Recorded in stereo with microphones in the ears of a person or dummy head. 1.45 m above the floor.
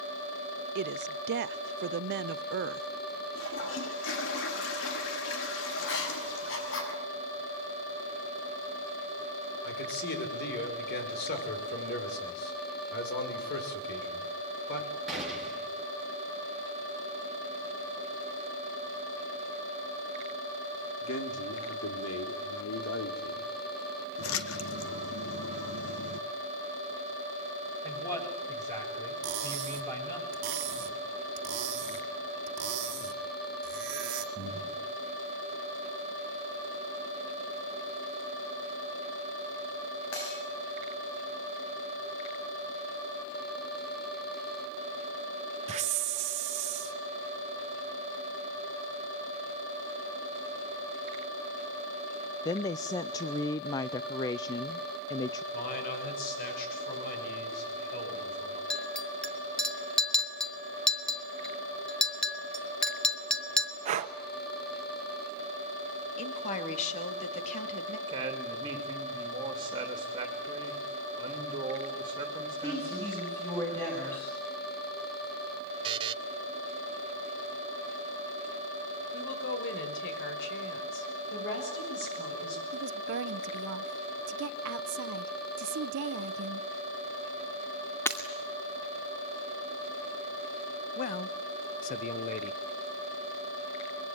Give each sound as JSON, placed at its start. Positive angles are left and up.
{"t": 0.8, "sound": "a woman speaking", "side_deg": -60, "distance_m": 0.6}
{"t": 3.4, "sound": "a toilet flushing", "side_deg": 80, "distance_m": 3.5}
{"t": 5.8, "sound": "writing", "side_deg": 75, "distance_m": 7.5}
{"t": 9.6, "sound": "a man speaking", "side_deg": 60, "distance_m": 6.5}
{"t": 15.1, "sound": "a gunshot", "side_deg": -5, "distance_m": 5.5}
{"t": 21.0, "sound": "a man speaking", "side_deg": 75, "distance_m": 3.5}
{"t": 24.2, "sound": "a splash", "side_deg": 75, "distance_m": 1.8}
{"t": 27.8, "sound": "a man speaking", "side_deg": 20, "distance_m": 8.0}
{"t": 29.2, "sound": "cutlery clinking", "side_deg": -55, "distance_m": 1.7}
{"t": 34.4, "sound": "breathing", "side_deg": 30, "distance_m": 8.0}
{"t": 40.1, "sound": "breaking glass", "side_deg": 65, "distance_m": 9.5}
{"t": 45.7, "sound": "a hiss", "side_deg": -35, "distance_m": 0.8}
{"t": 52.5, "sound": "a woman speaking", "side_deg": 25, "distance_m": 0.5}
{"t": 55.5, "sound": "a man speaking", "side_deg": 55, "distance_m": 7.5}
{"t": 58.7, "sound": "a clink", "side_deg": 0, "distance_m": 0.9}
{"t": 63.9, "sound": "breathing", "side_deg": -35, "distance_m": 1.2}
{"t": 66.2, "sound": "a woman speaking", "side_deg": 45, "distance_m": 3.0}
{"t": 68.1, "sound": "a woman speaking", "side_deg": -25, "distance_m": 3.0}
{"t": 72.6, "sound": "a woman speaking", "side_deg": 10, "distance_m": 8.5}
{"t": 75.8, "sound": "a buzzer", "side_deg": -30, "distance_m": 0.6}
{"t": 79.1, "sound": "a woman speaking", "side_deg": 65, "distance_m": 5.0}
{"t": 81.3, "sound": "a woman speaking", "side_deg": 65, "distance_m": 9.0}
{"t": 82.7, "sound": "a woman speaking", "side_deg": -60, "distance_m": 0.9}
{"t": 88.0, "sound": "breaking glass", "side_deg": 15, "distance_m": 2.0}
{"t": 91.0, "sound": "a man speaking", "side_deg": 40, "distance_m": 0.6}